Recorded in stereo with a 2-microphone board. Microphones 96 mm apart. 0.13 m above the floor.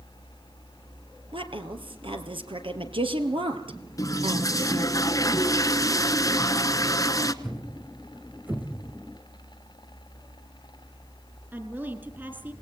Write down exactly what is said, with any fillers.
What else does this crooked magician want? Unwilling to pass the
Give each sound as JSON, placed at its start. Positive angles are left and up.
{"t": 1.3, "sound": "a woman speaking", "side_deg": -60, "distance_m": 3.0}
{"t": 4.0, "sound": "a toilet flushing", "side_deg": 35, "distance_m": 1.1}
{"t": 7.4, "sound": "a thud", "side_deg": -20, "distance_m": 3.0}
{"t": 11.5, "sound": "a woman speaking", "side_deg": -20, "distance_m": 4.0}